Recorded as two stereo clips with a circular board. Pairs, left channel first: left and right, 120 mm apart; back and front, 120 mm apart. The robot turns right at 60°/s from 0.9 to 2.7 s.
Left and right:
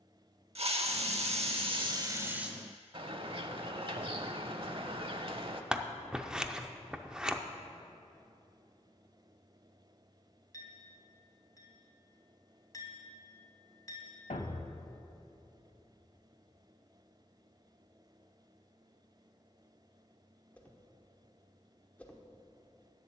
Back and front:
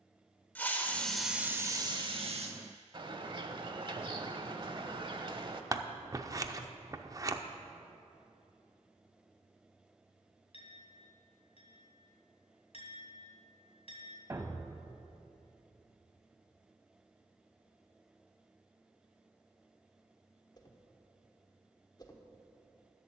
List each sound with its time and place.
0.6 s a hiss: 105° right, 1.0 m; by 2.6 s 5° right, 1.0 m
2.9 s a bird: 45° right, 0.7 m
5.7 s scissors: 10° right, 0.5 m
10.5 s a clink: 150° left, 2 m
14.3 s a thud: 70° left, 0.7 m
20.6 s a whoosh: 160° left, 1.0 m